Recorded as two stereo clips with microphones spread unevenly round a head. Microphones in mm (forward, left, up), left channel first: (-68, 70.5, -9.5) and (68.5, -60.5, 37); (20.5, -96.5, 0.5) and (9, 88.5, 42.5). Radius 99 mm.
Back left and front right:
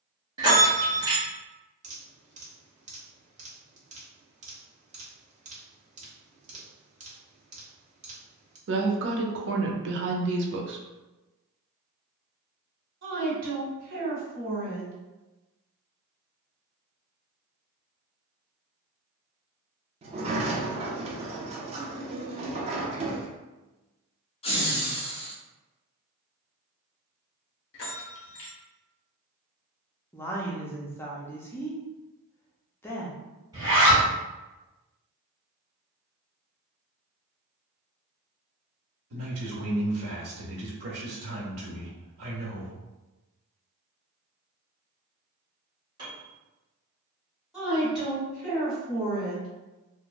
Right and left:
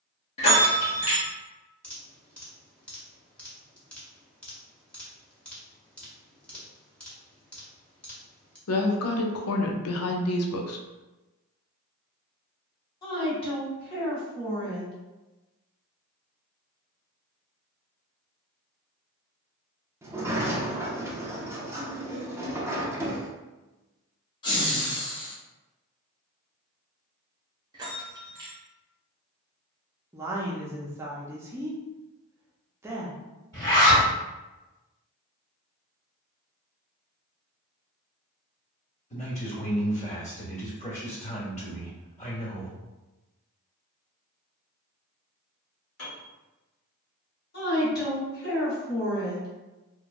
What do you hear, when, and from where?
0.4 s a bell: 30° right, 0.8 m
1.8 s dripping: straight ahead, 0.8 m
8.7 s a woman speaking: 75° right, 0.5 m
13.0 s a woman speaking: 20° right, 1.4 m
20.0 s a sliding door: 15° left, 0.6 m
24.4 s laughter: 160° right, 0.7 m
27.7 s a bell: 130° left, 0.6 m
30.1 s a woman speaking: 45° left, 0.5 m
33.5 s a zipper: 5° right, 1.7 m
39.1 s a man speaking: 30° right, 1.3 m
46.0 s a piano: 90° right, 1.4 m
47.5 s a woman speaking: 130° right, 1.3 m